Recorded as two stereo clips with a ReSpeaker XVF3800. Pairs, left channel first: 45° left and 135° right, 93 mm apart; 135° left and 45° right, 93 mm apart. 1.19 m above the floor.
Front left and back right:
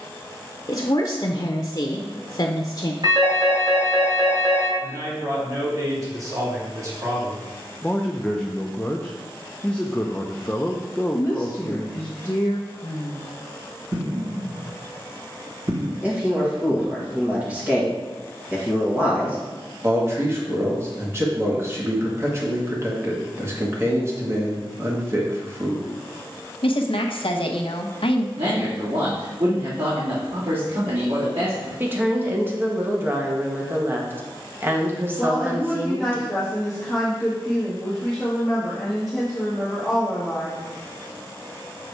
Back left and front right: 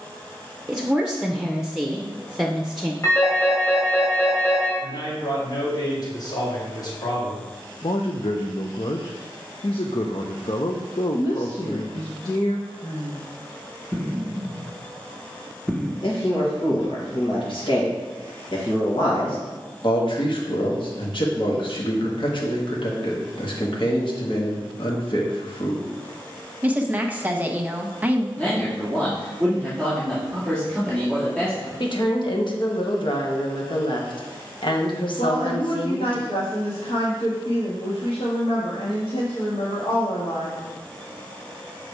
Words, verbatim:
It's worse than heresy, said Miss Ching. The knight brought no aid to the solving of this problem. Martin Reginald Grudge. He's a good-hearted fellow, though Mister Dear If he were foolish, he might escape. If he were wise, all tree squirrels and chipmunks should be perpetually protected as companions to men unfit for food. Missus Max says it, you know. I... Lanyard, for one, wouldn't have thought him the properest company or the best... He turned into the little drawing room at the left, and who saw well, unseen... Well, unite us in this kind, good feeling, which we shall remember and intend to remember all our lives.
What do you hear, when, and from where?
0.7 s a woman speaking: 35° left, 0.7 m
3.0 s a phone ringing: 165° right, 3 m
4.8 s a man speaking: straight behind, 3 m
7.8 s a man speaking: 125° left, 0.6 m
11.1 s a woman speaking: 110° left, 0.9 m
13.9 s an explosion: 135° right, 0.8 m
16.0 s a man speaking: 150° left, 1.9 m
19.8 s a man speaking: 165° left, 1.4 m
26.6 s a woman speaking: 30° left, 0.9 m
28.4 s a man speaking: 145° right, 2 m
31.8 s a woman speaking: 160° left, 1.2 m
35.2 s a woman speaking: 130° left, 1.7 m